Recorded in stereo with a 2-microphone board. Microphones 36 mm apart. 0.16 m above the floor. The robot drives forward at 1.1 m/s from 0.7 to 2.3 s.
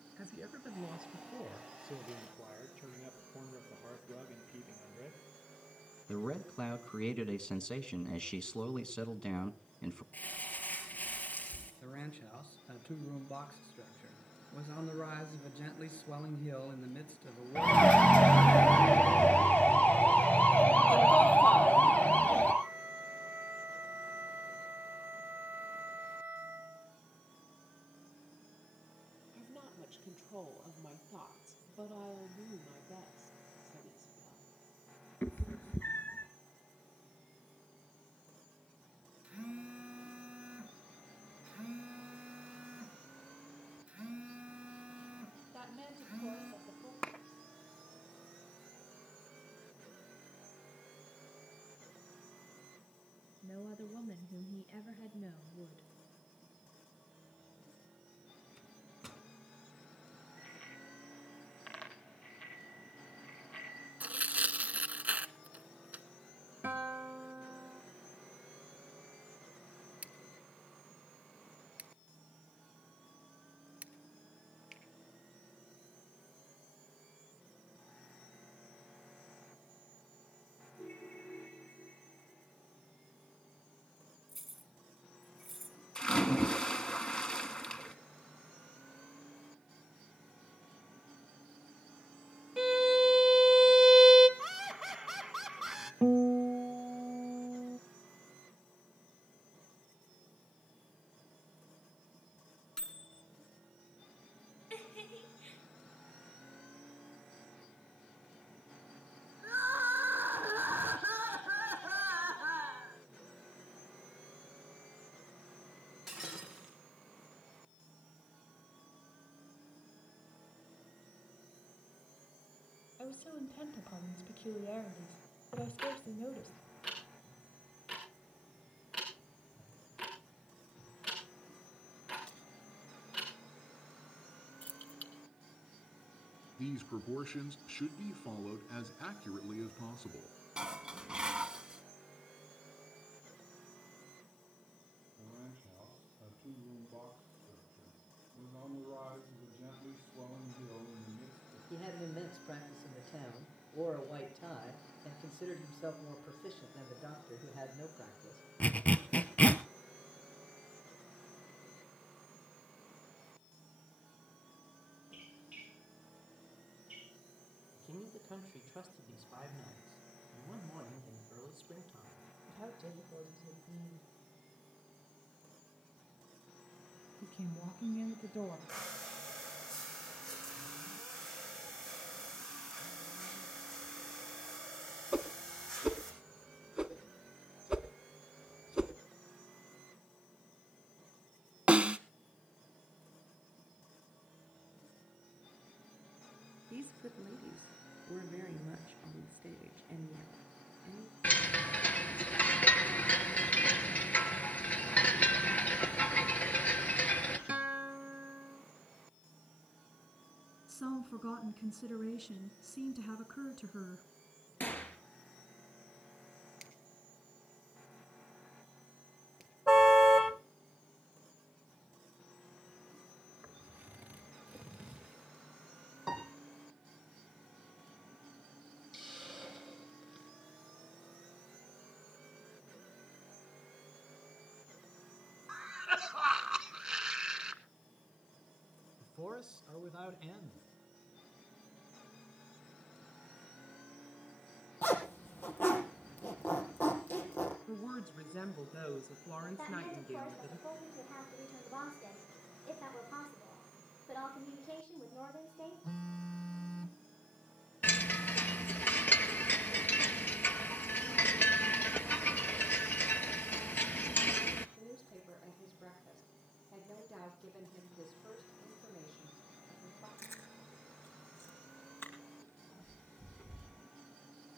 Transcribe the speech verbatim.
"Has he ever been lost before?" Sylvia inquired, turning up a corner of the hearth rug and peeping under it. The red cloud created a sensation as she slowly settled down in front. The ranch house, a two-room box structure, was on the rise of a gently swelling hill in the midst of a wood. I've not much control of my thoughts, but I'll do my best, said Isabel. That meant, of course, that the book... No other woman whom he ever had known would. I was so intent upon these peculiarities that I scarcely noticed. These proportions should be followed as accurately as possible. The ranch house, a two-room box structure, was on the rise of a gently swelling hill in the midst of... He had an immense practice in the town, wore a white tie, and considered himself more proficient than the doctor who had no practice. The king of the country trusted these five knights, and one morning in early springtime. But how difficult it had been. He came walking in at the door. These good ladies were very much on the stage, and yet... And some forgotten consideration seemed to have occurred to her. Forests are without end. Her words resembled those of Florence Nightingale. That meant, of course, that the Foley's would have to return to Boston, if that were possible. But all communication with northern states... The newspaper and his breakfast had no doubt given him his first information from Fox.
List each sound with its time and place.
0.2 s a man speaking: 30° right (ahead or behind), 1.6 m; by 5.2 s 15° right (ahead or behind), 3 m
6.1 s a man speaking: 25° left (ahead or behind), 1.2 m
10.1 s crumpling: 55° left (ahead or behind), 7.5 m
11.8 s a man speaking: 40° left (ahead or behind), 2.5 m
17.6 s a siren: 50° left (ahead or behind), 3.5 m; by 22.5 s 55° left (ahead or behind), 8 m
22.6 s a flute: 65° right (ahead or behind), 0.8 m
29.3 s a woman speaking: 10° right (ahead or behind), 4 m
35.2 s a cat meowing: 65° left (ahead or behind), 0.7 m
39.2 s a phone buzzing: 35° right (ahead or behind), 1.9 m
45.5 s a woman speaking: 15° right (ahead or behind), 5.5 m
47.0 s a clap: 35° left (ahead or behind), 1.3 m
53.4 s a woman speaking: 50° left (ahead or behind), 2 m
58.6 s a microwave: 5° right (ahead or behind), 1.2 m
60.4 s a bicycle bell: 30° left (ahead or behind), 4 m
64.0 s tearing paper: 50° right (ahead or behind), 0.7 m
66.6 s a guitar: 55° right (ahead or behind), 2.5 m
70.0 s scissors: 45° right (ahead or behind), 1.0 m
74.7 s a finger snap: centre (ahead or behind), 2.5 m
80.8 s a ringtone: 75° left (ahead or behind), 6.5 m
84.3 s keys jangling: centre (ahead or behind), 1.2 m
86.0 s a splash: 30° left (ahead or behind), 1.2 m
92.6 s a violin: 15° right (ahead or behind), 1.1 m
94.4 s laughter: 10° right (ahead or behind), 1.0 m
96.0 s a guitar: 20° right (ahead or behind), 0.6 m
102.8 s a microwave: 20° left (ahead or behind), 1.3 m
104.7 s a giggle: 65° left (ahead or behind), 3 m
109.4 s crying: 75° right (ahead or behind), 3 m
116.1 s breaking glass: 5° right (ahead or behind), 6.5 m
123.0 s a woman speaking: 55° left (ahead or behind), 3.5 m
125.5 s ticking: 15° left (ahead or behind), 6 m
132.3 s a splash: 25° left (ahead or behind), 4.5 m
134.6 s keys jangling: 55° left (ahead or behind), 1.3 m
136.6 s a man speaking: 25° left (ahead or behind), 1.2 m
140.6 s dishes clattering: 25° right (ahead or behind), 0.7 m
145.2 s a man speaking: 35° right (ahead or behind), 4.5 m
151.7 s a man speaking: 20° left (ahead or behind), 5.5 m
158.6 s a zipper: 45° left (ahead or behind), 0.7 m
165.1 s a squeak: 20° right (ahead or behind), 9 m
167.8 s a man speaking: 5° right (ahead or behind), 5 m
172.5 s a woman speaking: 20° right (ahead or behind), 6 m
177.2 s a woman speaking: 65° left (ahead or behind), 3 m
178.7 s breathing: 10° left (ahead or behind), 8 m
185.1 s a whoosh: 20° right (ahead or behind), 0.8 m
191.7 s a snare drum: 35° right (ahead or behind), 0.8 m
196.7 s a woman speaking: 45° right (ahead or behind), 2.5 m
201.2 s a chime: 50° left (ahead or behind), 1.6 m
207.5 s a guitar: 40° right (ahead or behind), 1.2 m
210.7 s a woman speaking: 5° left (ahead or behind), 1.7 m
214.6 s a gunshot: 65° left (ahead or behind), 2 m
216.6 s a finger snap: centre (ahead or behind), 3 m
219.7 s a car horn: 5° right (ahead or behind), 5.5 m
223.4 s footsteps: 65° right (ahead or behind), 3 m; by 225.3 s 20° right (ahead or behind), 3.5 m
226.1 s a piano: 10° right (ahead or behind), 4 m
228.9 s a hiss: centre (ahead or behind), 3 m
235.5 s a cough: 15° right (ahead or behind), 1.6 m
239.0 s a man speaking: 20° right (ahead or behind), 1.1 m
244.8 s a zipper: 60° left (ahead or behind), 3 m
247.7 s a woman speaking: 35° left (ahead or behind), 1.9 m
249.6 s a woman speaking: 35° left (ahead or behind), 7 m
255.8 s a phone buzzing: 25° left (ahead or behind), 0.9 m
257.8 s a chime: 65° left (ahead or behind), 1.0 m
264.8 s a woman speaking: 10° left (ahead or behind), 6 m
270.2 s chewing: 80° left, 2.5 m